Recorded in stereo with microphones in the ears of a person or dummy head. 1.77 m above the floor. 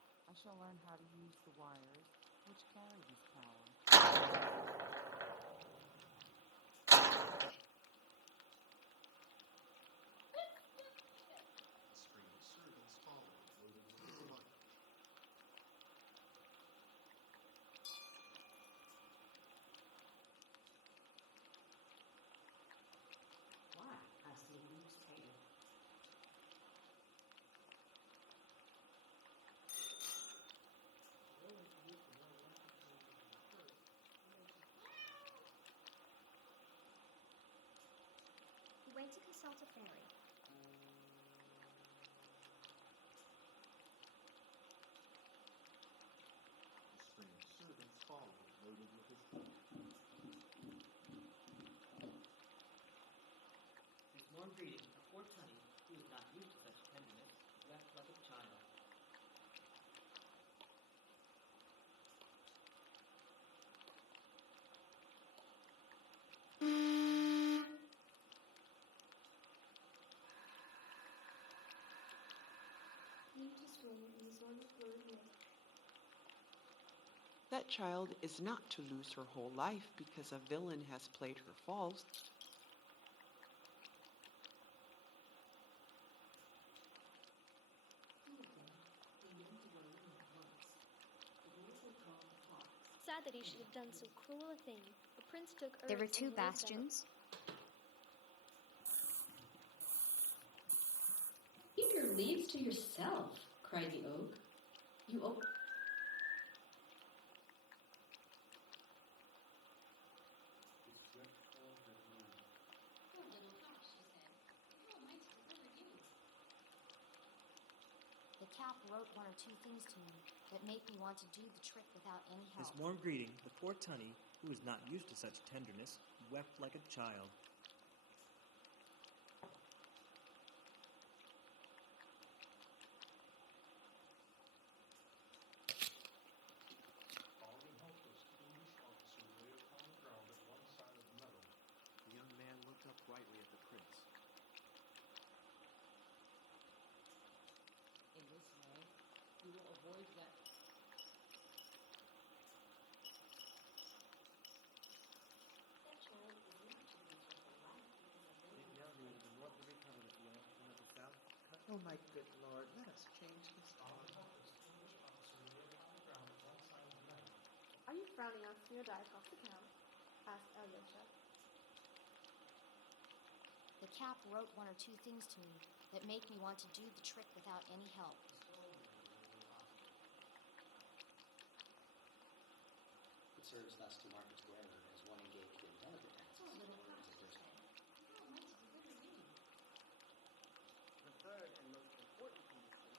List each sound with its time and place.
0.3 s a woman speaking: 15° right (ahead or behind), 0.5 m
3.9 s a door slam: 25° right (ahead or behind), 0.7 m
10.3 s a shout: 20° left (ahead or behind), 2.5 m
11.9 s a man speaking: 75° right (ahead or behind), 3 m
13.9 s a gasp: 40° left (ahead or behind), 8.5 m
17.8 s a bell: 75° left (ahead or behind), 5 m
23.7 s a woman speaking: 65° left (ahead or behind), 3 m
29.7 s a bicycle bell: 70° left (ahead or behind), 7.5 m
31.3 s a man speaking: 45° right (ahead or behind), 2 m
34.7 s a cat meowing: 45° right (ahead or behind), 7.5 m
38.9 s a man speaking: 50° right (ahead or behind), 1.2 m
40.5 s a guitar: 65° left (ahead or behind), 4.5 m
46.9 s a man speaking: 25° right (ahead or behind), 1.9 m
49.3 s tapping: 60° left (ahead or behind), 5 m
54.1 s a man speaking: centre (ahead or behind), 4 m
60.6 s chopping: 40° right (ahead or behind), 3 m
66.6 s an alarm: 80° left, 7 m
70.2 s breathing: 40° right (ahead or behind), 1.8 m
73.3 s a woman speaking: 70° left (ahead or behind), 3.5 m
75.4 s a finger snap: 20° left (ahead or behind), 3 m
77.5 s a woman speaking: 10° left (ahead or behind), 0.6 m
82.1 s crushing: 35° left (ahead or behind), 7 m
88.2 s a woman speaking: 60° right (ahead or behind), 4.5 m
93.0 s a woman speaking: 5° right (ahead or behind), 0.7 m
95.9 s a woman speaking: 55° left (ahead or behind), 0.6 m
97.3 s a door slam: 70° right (ahead or behind), 1.7 m
98.8 s a scream: 25° right (ahead or behind), 1.2 m
101.8 s a woman speaking: 15° left (ahead or behind), 5.5 m
105.4 s an alarm: 80° left, 6.5 m
110.9 s a man speaking: 5° left (ahead or behind), 4 m
113.1 s a woman speaking: 45° left (ahead or behind), 6 m
118.4 s a woman speaking: 65° left (ahead or behind), 1.5 m
122.6 s a man speaking: 35° right (ahead or behind), 0.7 m
129.4 s tapping: 10° left (ahead or behind), 2.5 m
135.7 s chewing: 60° right (ahead or behind), 0.8 m
137.4 s a man speaking: 5° right (ahead or behind), 5 m
142.1 s a man speaking: 55° left (ahead or behind), 1.0 m
148.1 s a woman speaking: 40° right (ahead or behind), 1.5 m
150.4 s a dropped coin: 30° left (ahead or behind), 8 m
155.8 s a woman speaking: 30° left (ahead or behind), 7 m
158.6 s a man speaking: 20° right (ahead or behind), 2 m
161.7 s a woman speaking: 60° left (ahead or behind), 2 m
163.8 s a man speaking: 55° left (ahead or behind), 8 m
167.9 s a woman speaking: 30° left (ahead or behind), 0.9 m
173.8 s a woman speaking: 55° left (ahead or behind), 1.0 m
178.3 s a man speaking: 70° left (ahead or behind), 9.5 m
183.4 s a man speaking: 20° left (ahead or behind), 4.5 m
186.4 s a woman speaking: 50° right (ahead or behind), 5 m
191.0 s a man speaking: 25° left (ahead or behind), 3 m